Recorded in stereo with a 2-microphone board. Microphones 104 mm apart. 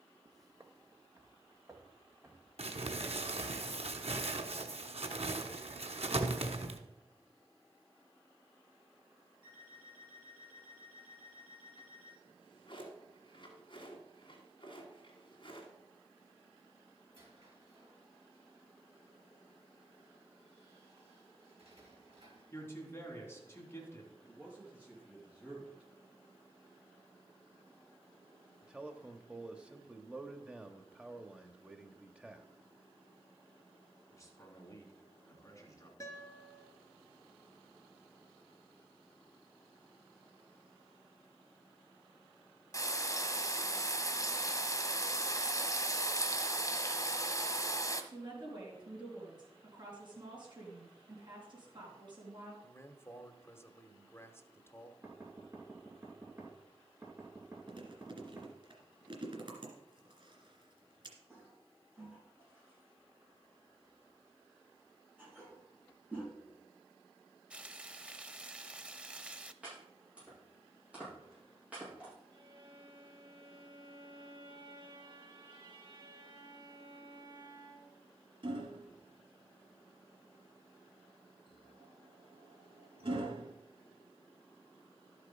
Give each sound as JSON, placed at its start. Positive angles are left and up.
{"t": 0.2, "sound": "footsteps", "side_deg": -40, "distance_m": 0.6}
{"t": 2.6, "sound": "crumpling", "side_deg": -75, "distance_m": 1.1}
{"t": 9.4, "sound": "an alarm clock", "side_deg": -50, "distance_m": 5.5}
{"t": 12.2, "sound": "a drawer", "side_deg": 45, "distance_m": 3.0}
{"t": 17.1, "sound": "a squeak", "side_deg": -65, "distance_m": 4.5}
{"t": 22.5, "sound": "a man speaking", "side_deg": 20, "distance_m": 3.0}
{"t": 24.2, "sound": "a man speaking", "side_deg": -15, "distance_m": 5.5}
{"t": 28.6, "sound": "a man speaking", "side_deg": -10, "distance_m": 0.9}
{"t": 34.1, "sound": "a man speaking", "side_deg": 30, "distance_m": 2.5}
{"t": 36.0, "sound": "a guitar", "side_deg": 30, "distance_m": 2.0}
{"t": 42.7, "sound": "frying", "side_deg": 30, "distance_m": 1.1}
{"t": 48.1, "sound": "a woman speaking", "side_deg": -45, "distance_m": 4.5}
{"t": 52.6, "sound": "a man speaking", "side_deg": 20, "distance_m": 1.1}
{"t": 55.0, "sound": "knocking", "side_deg": -25, "distance_m": 2.5}
{"t": 57.7, "sound": "chewing", "side_deg": -55, "distance_m": 2.5}
{"t": 61.3, "sound": "a toilet flushing", "side_deg": -20, "distance_m": 6.5}
{"t": 67.5, "sound": "frying", "side_deg": -10, "distance_m": 0.5}
{"t": 69.6, "sound": "chopping", "side_deg": -10, "distance_m": 6.5}
{"t": 72.3, "sound": "a violin", "side_deg": -50, "distance_m": 2.0}
{"t": 78.4, "sound": "hammering", "side_deg": -60, "distance_m": 1.4}